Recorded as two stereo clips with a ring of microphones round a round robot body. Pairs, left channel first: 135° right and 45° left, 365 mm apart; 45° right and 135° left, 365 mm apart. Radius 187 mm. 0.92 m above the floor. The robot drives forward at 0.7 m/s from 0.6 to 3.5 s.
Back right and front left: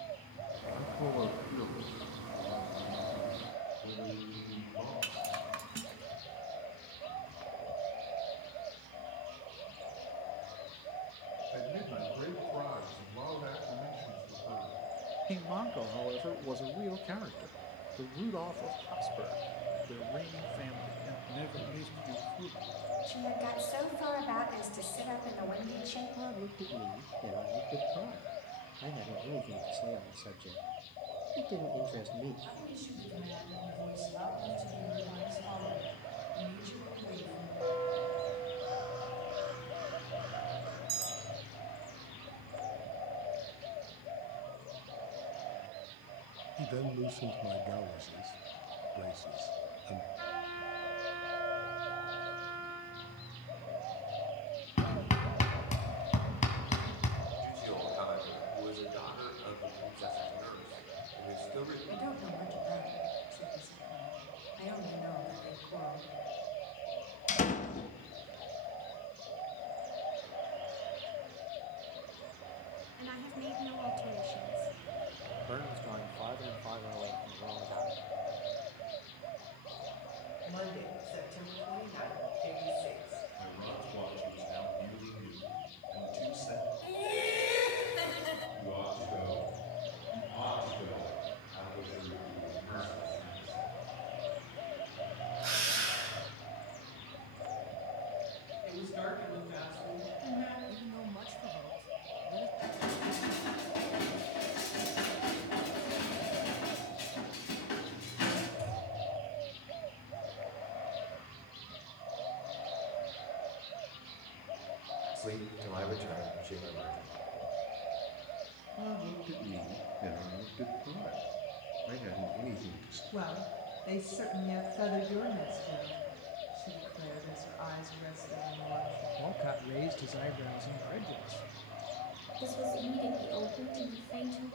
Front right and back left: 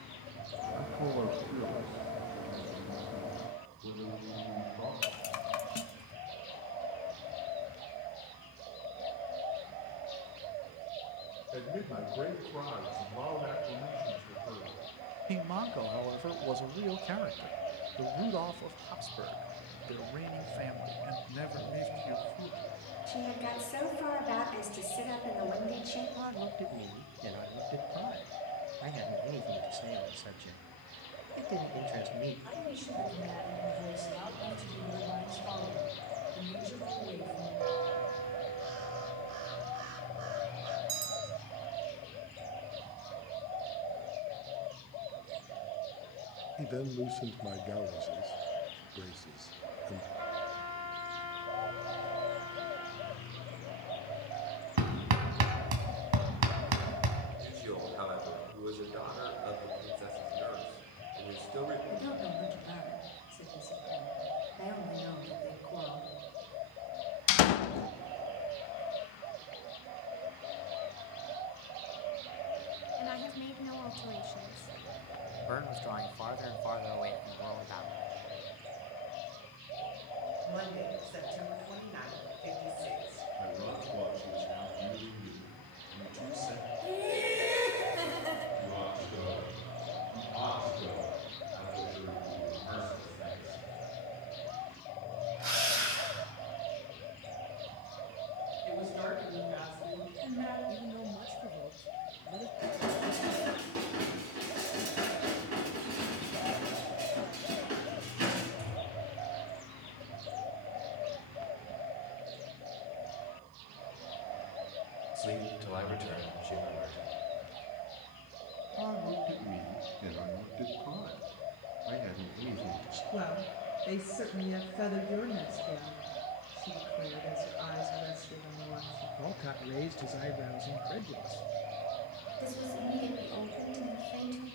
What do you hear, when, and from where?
0.8 s a man speaking: 175° right, 0.7 m; by 4.9 s straight behind, 2.5 m
5.0 s a rattle: 10° right, 1.1 m
11.5 s a man speaking: 45° left, 2.5 m
15.3 s a man speaking: 135° left, 0.6 m
21.3 s a man speaking: 65° right, 1.3 m
23.1 s a woman speaking: 110° right, 3 m
26.2 s a man speaking: 120° left, 0.9 m
32.4 s a woman speaking: 45° left, 6 m
37.6 s a bell: 125° left, 1.6 m
40.9 s a bell: 105° left, 1.0 m
46.6 s a man speaking: 45° left, 0.7 m
50.2 s a trumpet: 55° left, 4.5 m
54.8 s hammering: 155° left, 2.5 m
57.4 s a man speaking: 80° left, 3 m
61.9 s a woman speaking: 100° right, 3 m
67.3 s a door slam: 65° right, 0.5 m
73.0 s a woman speaking: straight ahead, 1.1 m
75.5 s a man speaking: 30° right, 0.7 m
80.5 s a woman speaking: 155° left, 4.5 m
83.4 s a man speaking: 170° right, 4.5 m
86.8 s laughter: 140° right, 1.9 m
88.6 s a man speaking: 160° left, 6.5 m
95.4 s a drill: 95° left, 6.5 m
98.6 s a woman speaking: 165° left, 6.5 m
100.7 s a man speaking: 70° left, 0.8 m
102.6 s dishes clattering: 170° right, 5 m
108.6 s a thud: 175° right, 8 m
115.2 s a man speaking: 35° right, 4 m
118.8 s a man speaking: 105° left, 1.6 m
123.1 s a woman speaking: 105° right, 1.4 m
129.2 s a man speaking: 100° right, 0.5 m
132.4 s a woman speaking: 155° left, 3.5 m